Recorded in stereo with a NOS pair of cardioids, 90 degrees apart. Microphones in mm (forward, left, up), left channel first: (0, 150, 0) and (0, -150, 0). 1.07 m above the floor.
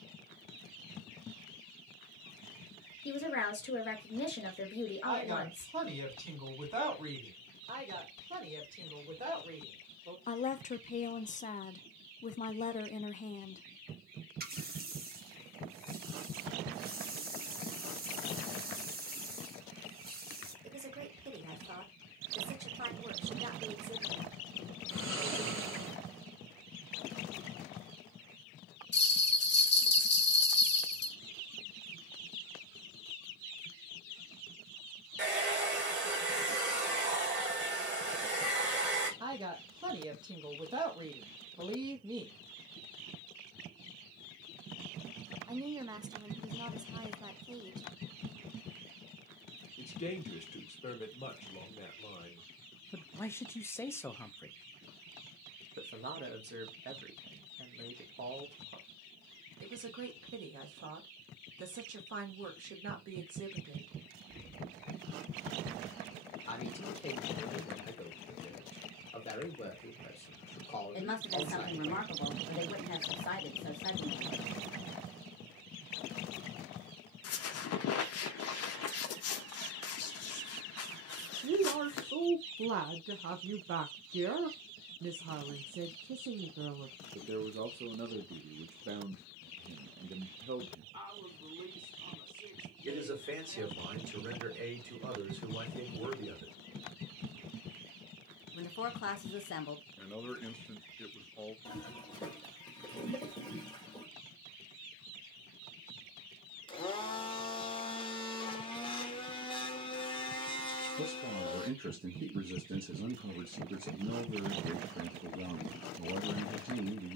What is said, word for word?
He was aroused to a recognition of their beauty all at once. I got plenty of tingle without reading. I got plenty of tingle without reading. Oh. I left her pale and sad, with my letter in her hand. It was a great pity, I thought, that such a fine work should not be exhibited. I got plenty of tingle without reading. Believe me. I knew your master when he was not as high as that cage. It's dangerous to experiment much along that line. But why should you say so, Humphrey? But Falada observed everything and laid it all to heart. It was a great pity, I thought, that such a fine work should not be exhibited. I meet him occasionally when I go to the village. A very worthy person should call him. It must have been something remarkable, or they wouldn't have subsided so suddenly. We are so glad to have you back, dear, Miss Harlan said, kissing the girl. But there was also another duty which bound him and impelled him. I was released on the sixth. It is a fancy of mine to render aid to others who I think worthy of it. When the four classes assembled, another instant it was all. Thus far, our interest in heat resistance has uncovered secrets of no very great practical value. However, in continuing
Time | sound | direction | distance
3.0 | a woman speaking | 35° left | 1.3 m
5.0 | a woman speaking | 25° right | 2.5 m
7.7 | a woman speaking | 25° right | 2.5 m
10.3 | a woman speaking | 25° left | 0.5 m
14.4 | a running tap | 30° right | 1.3 m
20.6 | a woman speaking | 25° right | 2.5 m
24.9 | snoring | 45° right | 1.2 m
28.9 | a bell | 35° left | 1.2 m
35.2 | a hair dryer | 40° right | 2 m
39.2 | a woman speaking | 15° right | 1.0 m
45.5 | a woman speaking | 15° right | 0.6 m
49.8 | a man speaking | 20° left | 1.5 m
52.9 | a man speaking | 10° left | 0.5 m
55.8 | a man speaking | 35° right | 1.2 m
59.6 | a woman speaking | 55° right | 1.4 m
64.3 | breathing | 30° right | 2 m
66.5 | a man speaking | 20° left | 1.5 m
70.9 | a woman speaking | 35° left | 1.2 m
77.2 | a squeak | 55° left | 0.7 m
81.4 | a woman speaking | 50° right | 0.5 m
87.2 | a man speaking | 35° right | 0.7 m
90.9 | a woman speaking | 15° right | 2.5 m
92.8 | a man speaking | 35° right | 2 m
98.5 | a woman speaking | 50° left | 0.8 m
100.0 | a man speaking | 5° left | 0.7 m
101.7 | a toilet flushing | 15° left | 1.7 m
106.7 | a blender | 15° left | 1.0 m
111.0 | a man speaking | 30° right | 1.0 m